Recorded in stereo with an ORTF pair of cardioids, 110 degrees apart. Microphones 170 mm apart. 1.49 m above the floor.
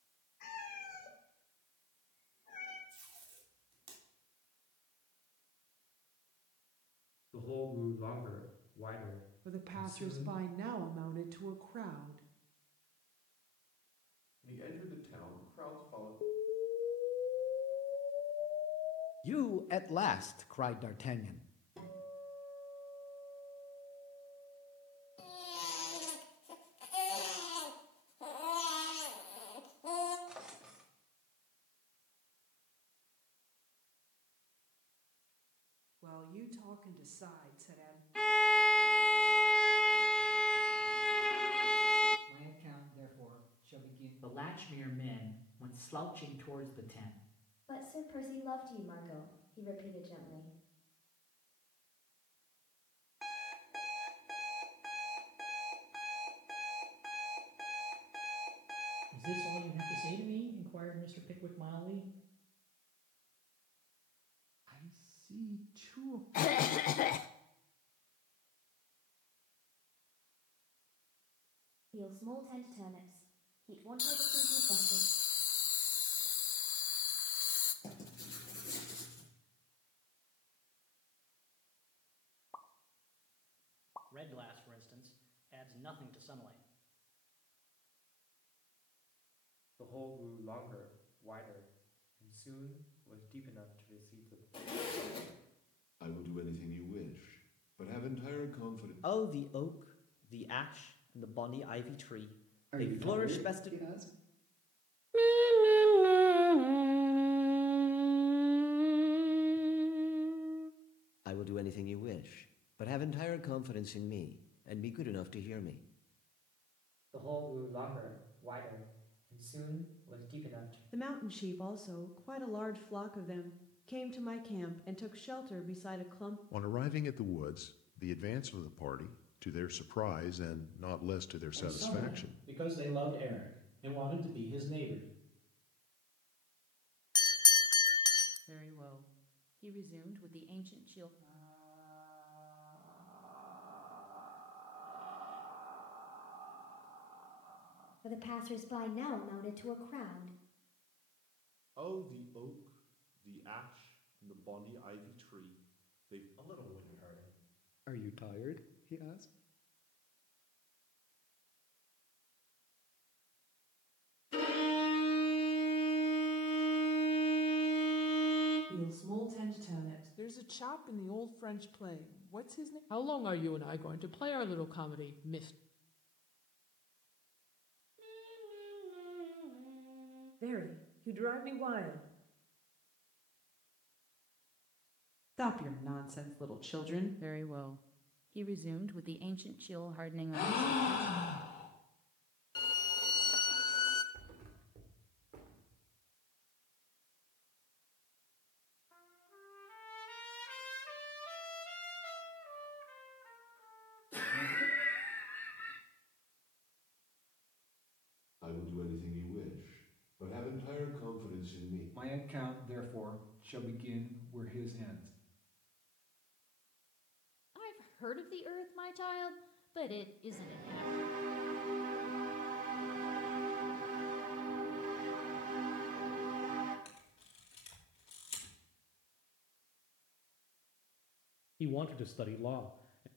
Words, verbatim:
The hole grew longer, wider. For the passers-by now amounted to a crowd. When he entered the town, crowds followed. You at last, cried D'Artagnan. While you talk and decide, said Adam. My account, therefore, shall begin. The Latchmere men went slouching towards the tent. But Sir Percy loved you, Margot, he repeated gently. Is this all you have to say to me? Inquired Mister Pickwick mildly. I see two of them. Peel small tender turnips. Heat one tablespoon of butter. Red glass, for instance, adds nothing to sunlight. The hole grew longer, wider, and soon was deep enough to receive them. I will do anything you wish, but have entire confidence. Oh, the oak, the ash, and the bonny ivy tree. Are they flourish best at... I will do anything you wish, but have entire confidence in me, and be good enough to hear me. The hole grew longer, wider, and soon was deep enough to... The mountain sheep also, quite a large flock of them, came to my camp and took shelter beside a clump. On arriving at the woods, the advance of the party, to their surprise and not less to their satisfaction, because they loved Eric and wanted to be his neighbor. Very well, he resumed with the ancient chill. For the passers-by now amounted to a crowd. Oh, the oak, the ash, and the bonny ivy tree. They've a little wooden-hearted. Are you tired? He asked. Peel small tender turnips. There's a chap in the old French play. What's his name? How long are you and I going to play our little comedy, Miss? Very. You drive me wild. Stop your nonsense, little children. Very well. He resumed with the ancient chill hardening on his I will do anything you wish, but have entire confidence in me. My account, therefore, shall begin where his ends. I've heard of the earth, my child, but it isn't inhabited. He wanted to study law.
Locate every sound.
0.4 s a cat meowing: 65° left, 3.5 m; by 2.8 s 45° left, 2.5 m
2.9 s tape being pulled: 30° right, 3.5 m
7.3 s a man speaking: 60° left, 4 m
9.4 s a woman speaking: 65° right, 1.4 m
14.4 s a man speaking: 35° left, 6 m
16.2 s an explosion: 70° left, 1.0 m
19.2 s a man speaking: 45° left, 0.8 m
21.8 s a guitar: straight ahead, 5 m
25.2 s a baby crying: 35° left, 1.7 m
30.3 s a drawer: 5° right, 1.9 m
36.0 s a woman speaking: 65° right, 2 m
38.1 s a violin: 5° left, 0.8 m
42.3 s a man speaking: 45° right, 3 m
44.2 s a man speaking: 10° left, 4 m
47.7 s a woman speaking: 30° left, 5 m
53.2 s an alarm clock: straight ahead, 2.5 m
59.1 s a man speaking: 55° right, 1.8 m
64.7 s a man speaking: 25° right, 1.0 m
66.3 s a cough: 55° left, 0.5 m
71.9 s a woman speaking: 20° right, 1.7 m
74.0 s laughter: 50° left, 0.7 m
77.8 s writing: 20° left, 6 m
82.5 s a pop: 10° left, 0.8 m
84.1 s a man speaking: 10° right, 2.5 m
89.8 s a man speaking: 10° left, 3 m
94.5 s a zipper: 30° left, 2.5 m
96.0 s a man speaking: 55° left, 2 m
99.0 s a man speaking: 45° left, 1.0 m
102.7 s a man speaking: 50° right, 3 m
105.1 s singing: 10° right, 0.9 m
111.2 s a man speaking: 60° left, 0.8 m
117.1 s a man speaking: 30° right, 5.5 m
120.9 s a woman speaking: 5° left, 1.3 m
126.5 s a man speaking: 65° left, 0.6 m
131.6 s a man speaking: 25° right, 5 m
137.2 s a bell: 25° left, 0.8 m
138.5 s a woman speaking: 10° right, 1.6 m
141.2 s frying: 40° right, 5 m
148.0 s a woman speaking: 45° left, 3 m
151.8 s a man speaking: 30° right, 1.9 m
156.4 s a man speaking: 35° left, 6 m
157.9 s a man speaking: 55° left, 1.1 m
164.3 s a violin: 35° left, 5 m
168.7 s a woman speaking: 20° right, 4.5 m
170.2 s a woman speaking: 25° left, 1.0 m
172.9 s a woman speaking: 30° left, 0.9 m
178.0 s singing: 45° right, 2 m
180.4 s a woman speaking: 50° right, 1.8 m
185.4 s a woman speaking: straight ahead, 1.4 m
187.2 s a woman speaking: 10° right, 0.8 m
190.3 s a gasp: 70° left, 2.5 m
192.6 s a violin: 25° left, 0.9 m
194.1 s a thud: 60° right, 2.5 m
198.9 s a trumpet: 10° left, 2.5 m
204.1 s laughter: 10° left, 1.1 m
208.4 s a man speaking: 25° left, 4 m
211.9 s a man speaking: 10° right, 3.5 m
217.6 s a woman speaking: 35° left, 1.0 m
220.3 s a bell: 50° right, 2.5 m
226.8 s a camera shutter: 35° left, 3 m
231.6 s a man speaking: 55° left, 0.7 m